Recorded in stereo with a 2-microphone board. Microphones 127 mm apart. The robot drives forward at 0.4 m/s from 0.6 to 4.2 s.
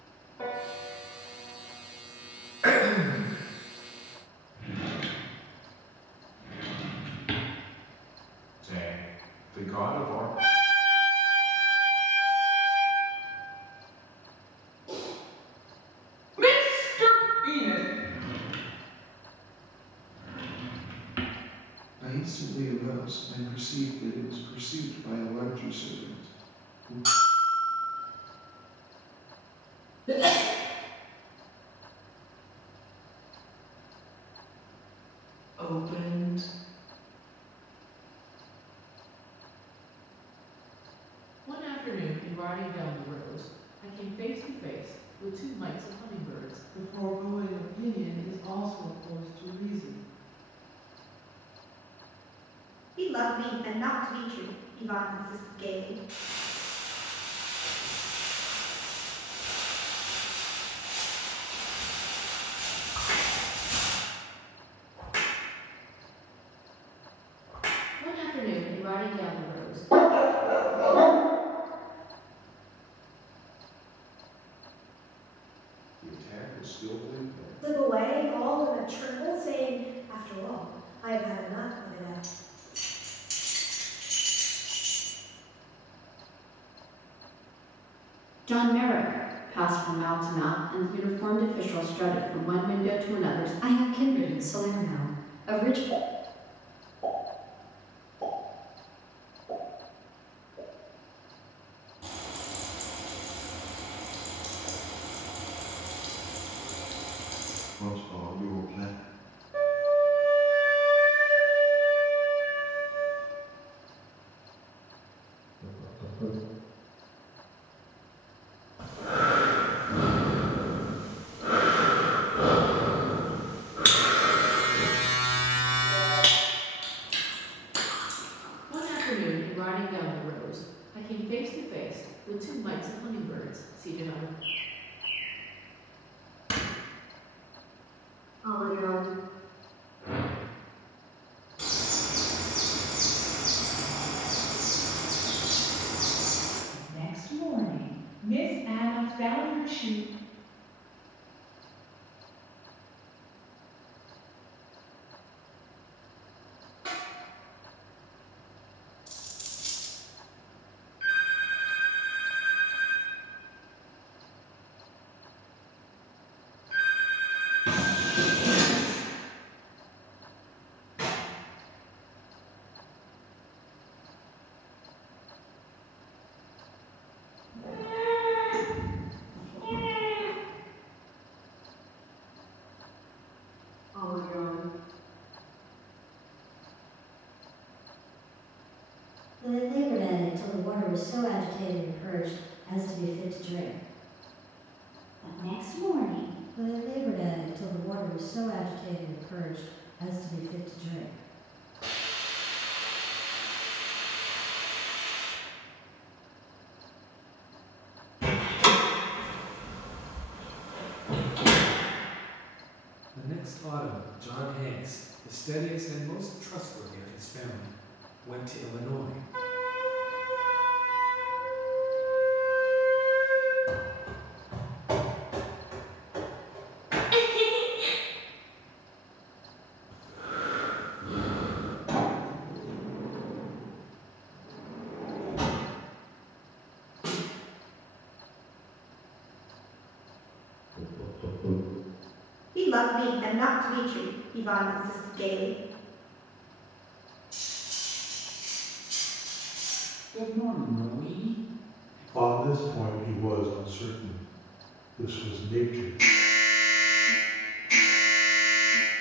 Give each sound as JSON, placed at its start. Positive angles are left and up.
{"t": 0.4, "sound": "a piano", "side_deg": 15, "distance_m": 1.2}
{"t": 2.6, "sound": "throat clearing", "side_deg": -20, "distance_m": 1.3}
{"t": 4.6, "sound": "a drawer", "side_deg": 10, "distance_m": 0.8}
{"t": 8.6, "sound": "a man speaking", "side_deg": -30, "distance_m": 1.9}
{"t": 10.4, "sound": "a trumpet", "side_deg": 65, "distance_m": 0.6}
{"t": 14.9, "sound": "typing on a keyboard", "side_deg": -35, "distance_m": 1.0}
{"t": 16.4, "sound": "a shout", "side_deg": -20, "distance_m": 1.1}
{"t": 18.0, "sound": "a drawer", "side_deg": -25, "distance_m": 0.5}
{"t": 22.0, "sound": "a man speaking", "side_deg": -30, "distance_m": 1.9}
{"t": 27.1, "sound": "a bell", "side_deg": -45, "distance_m": 1.7}
{"t": 30.1, "sound": "a sneeze", "side_deg": 20, "distance_m": 1.8}
{"t": 35.6, "sound": "a woman speaking", "side_deg": 10, "distance_m": 1.9}
{"t": 41.5, "sound": "a woman speaking", "side_deg": 20, "distance_m": 1.1}
{"t": 46.7, "sound": "a woman speaking", "side_deg": -30, "distance_m": 1.5}
{"t": 53.0, "sound": "a woman speaking", "side_deg": -5, "distance_m": 1.7}
{"t": 56.1, "sound": "crumpling", "side_deg": -10, "distance_m": 1.3}
{"t": 63.0, "sound": "a crack", "side_deg": 15, "distance_m": 1.1}
{"t": 68.0, "sound": "a woman speaking", "side_deg": -5, "distance_m": 1.5}
{"t": 69.9, "sound": "a dog barking", "side_deg": -50, "distance_m": 1.6}
{"t": 76.0, "sound": "a man speaking", "side_deg": -5, "distance_m": 1.9}
{"t": 77.6, "sound": "a woman speaking", "side_deg": -10, "distance_m": 1.6}
{"t": 82.2, "sound": "keys jangling", "side_deg": 0, "distance_m": 1.9}
{"t": 88.5, "sound": "a woman speaking", "side_deg": 10, "distance_m": 1.3}
{"t": 93.6, "sound": "a woman speaking", "side_deg": 0, "distance_m": 1.5}
{"t": 95.9, "sound": "a pop", "side_deg": -20, "distance_m": 1.4}
{"t": 102.0, "sound": "frying", "side_deg": -60, "distance_m": 0.7}
{"t": 107.8, "sound": "a man speaking", "side_deg": -10, "distance_m": 1.6}
{"t": 109.5, "sound": "a flute", "side_deg": -5, "distance_m": 0.7}
{"t": 115.6, "sound": "laughter", "side_deg": 5, "distance_m": 1.2}
{"t": 118.8, "sound": "breathing", "side_deg": -35, "distance_m": 1.7}
{"t": 123.8, "sound": "a buzzer", "side_deg": 15, "distance_m": 1.0}
{"t": 126.8, "sound": "chewing", "side_deg": -70, "distance_m": 1.2}
{"t": 128.7, "sound": "a woman speaking", "side_deg": -15, "distance_m": 1.4}
{"t": 134.4, "sound": "a bird", "side_deg": -25, "distance_m": 0.6}
{"t": 136.5, "sound": "snoring", "side_deg": 45, "distance_m": 0.6}
{"t": 138.4, "sound": "a woman speaking", "side_deg": -30, "distance_m": 1.1}
{"t": 140.0, "sound": "a whoosh", "side_deg": 10, "distance_m": 1.8}
{"t": 141.6, "sound": "a bird", "side_deg": 5, "distance_m": 0.7}
{"t": 146.7, "sound": "a woman speaking", "side_deg": 5, "distance_m": 1.7}
{"t": 156.8, "sound": "a snare drum", "side_deg": -40, "distance_m": 1.3}
{"t": 159.1, "sound": "a dropped coin", "side_deg": 5, "distance_m": 0.6}
{"t": 161.0, "sound": "a phone ringing", "side_deg": -50, "distance_m": 1.2}
{"t": 167.7, "sound": "scissors", "side_deg": -80, "distance_m": 1.4}
{"t": 171.0, "sound": "knocking", "side_deg": 15, "distance_m": 1.5}
{"t": 177.5, "sound": "a cat meowing", "side_deg": -65, "distance_m": 1.7}
{"t": 183.9, "sound": "a woman speaking", "side_deg": -15, "distance_m": 1.2}
{"t": 189.4, "sound": "a woman speaking", "side_deg": 5, "distance_m": 1.4}
{"t": 195.2, "sound": "a woman speaking", "side_deg": -20, "distance_m": 1.6}
{"t": 196.6, "sound": "a woman speaking", "side_deg": 10, "distance_m": 1.3}
{"t": 201.8, "sound": "a hiss", "side_deg": -30, "distance_m": 1.7}
{"t": 208.2, "sound": "a door slam", "side_deg": 25, "distance_m": 2.0}
{"t": 213.2, "sound": "a man speaking", "side_deg": 20, "distance_m": 1.3}
{"t": 219.3, "sound": "a flute", "side_deg": -20, "distance_m": 0.7}
{"t": 221.4, "sound": "a flute", "side_deg": -50, "distance_m": 1.1}
{"t": 223.7, "sound": "running footsteps", "side_deg": -65, "distance_m": 0.5}
{"t": 227.1, "sound": "a giggle", "side_deg": -45, "distance_m": 0.8}
{"t": 229.9, "sound": "breathing", "side_deg": -50, "distance_m": 0.6}
{"t": 231.9, "sound": "a sliding door", "side_deg": -25, "distance_m": 1.9}
{"t": 237.0, "sound": "a snare drum", "side_deg": 5, "distance_m": 1.4}
{"t": 240.8, "sound": "laughter", "side_deg": 20, "distance_m": 1.8}
{"t": 242.6, "sound": "a woman speaking", "side_deg": 20, "distance_m": 1.5}
{"t": 247.3, "sound": "cutlery clinking", "side_deg": -45, "distance_m": 1.8}
{"t": 250.1, "sound": "a man speaking", "side_deg": -35, "distance_m": 1.4}
{"t": 252.1, "sound": "a man speaking", "side_deg": 20, "distance_m": 1.6}
{"t": 256.0, "sound": "an alarm", "side_deg": 5, "distance_m": 1.5}